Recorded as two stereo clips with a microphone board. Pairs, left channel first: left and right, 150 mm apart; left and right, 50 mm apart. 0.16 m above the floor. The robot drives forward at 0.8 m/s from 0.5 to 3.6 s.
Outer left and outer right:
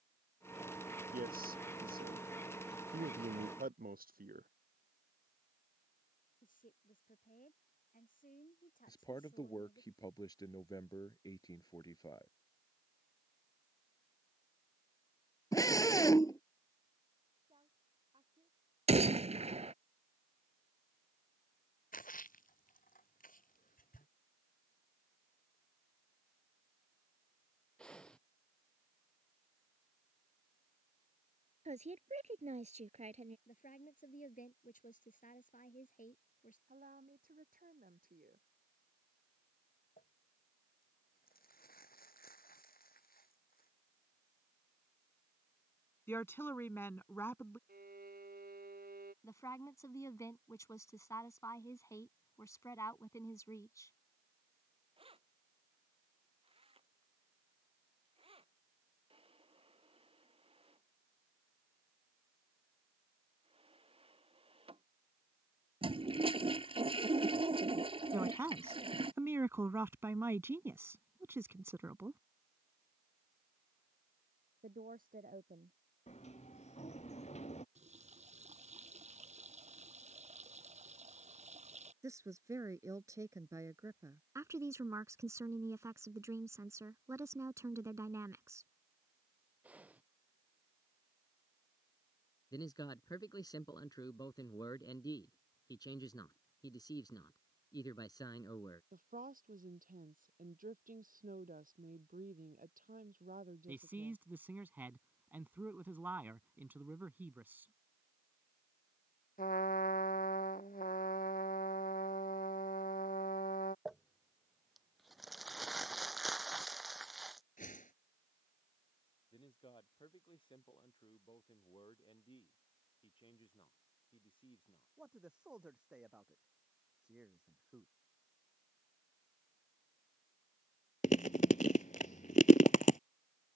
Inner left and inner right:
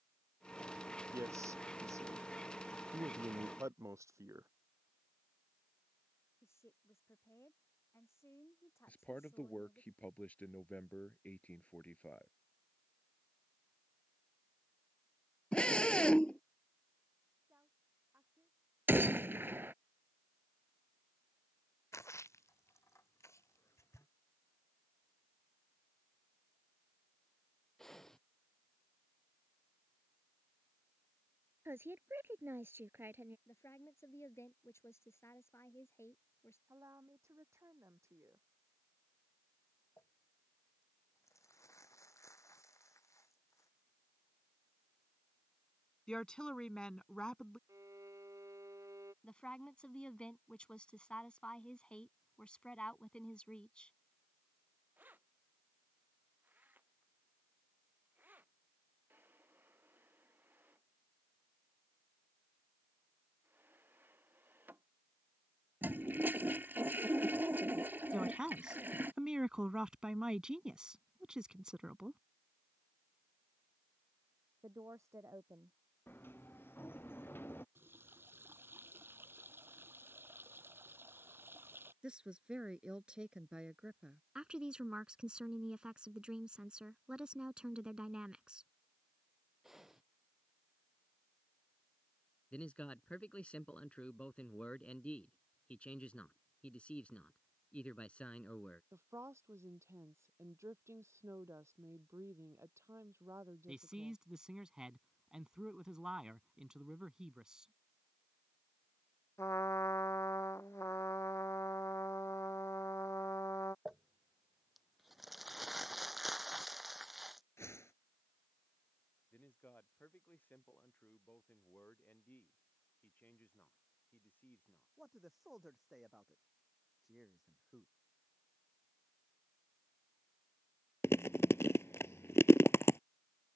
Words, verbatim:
Yes, consider. He will be in the utmost fear. The ship was prepared, and soon he touched As part of the work he published in November eighteen forty-five. Because he had recognized you, cried Henry. The fragments of the event which was to satisfy his hate were... Allow me to return them to you. The artillerymen rapidly... The fragments of the event which was to satisfy his hate were spread out within his reach. Though it has, a miracle wrought by my genius, which is considerable. The door stood open. This was very ill taken by Agrippa. After these remarks concerning the effects of the dream censor, let us now turn to their dynamics. Then is God perfectly simple and true both in word and deed. He changes not, he deceives not, either by sign or word. The frost was intense, and drifting snow dust made breathing at times rather difficult. They seized the singer's head and threw it with his lyre into the river Hebrus. Then is God perfectly simple and true both in word and deed. He changes not, he deceives not. What do the soldiers say about it? Jeers and hoots.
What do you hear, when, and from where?
1.1 s a man speaking: 75° right (ahead or behind)
6.4 s a woman speaking: 65° left (ahead or behind)
8.9 s a man speaking: 25° left (ahead or behind)
15.5 s a scream: 25° left (ahead or behind)
17.5 s a woman speaking: 40° right (ahead or behind)
18.9 s a gunshot: 45° right (ahead or behind)
21.9 s a splash: 65° left (ahead or behind)
27.8 s breathing: 5° left (ahead or behind)
31.6 s a woman speaking: 50° right (ahead or behind)
33.5 s a woman speaking: 65° left (ahead or behind)
36.7 s a woman speaking: 70° right (ahead or behind)
40.0 s crumpling: 80° left
46.1 s a woman speaking: 15° left (ahead or behind)
47.7 s a violin: 85° right
49.2 s a woman speaking: 20° left (ahead or behind)
55.0 s keys jangling: 40° right (ahead or behind)
59.1 s a drawer: 40° right (ahead or behind)
65.8 s a toilet flushing: 35° right (ahead or behind)
68.1 s a woman speaking: 15° right (ahead or behind)
74.6 s a woman speaking: 70° right (ahead or behind)
76.1 s a sliding door: 50° left (ahead or behind)
77.8 s a running tap: 50° right (ahead or behind)
82.0 s a woman speaking: 20° right (ahead or behind)
84.3 s a woman speaking: 20° right (ahead or behind)
89.6 s breathing: 10° right (ahead or behind)
92.5 s a man speaking: 25° left (ahead or behind)
98.9 s a woman speaking: 65° right (ahead or behind)
103.7 s a man speaking: 15° right (ahead or behind)
109.4 s a trumpet: 65° left (ahead or behind)
113.8 s crumpling: centre (ahead or behind)
117.6 s a whoosh: 60° left (ahead or behind)
119.3 s a man speaking: 35° left (ahead or behind)
125.0 s a man speaking: 5° right (ahead or behind)
131.0 s chewing: 55° left (ahead or behind)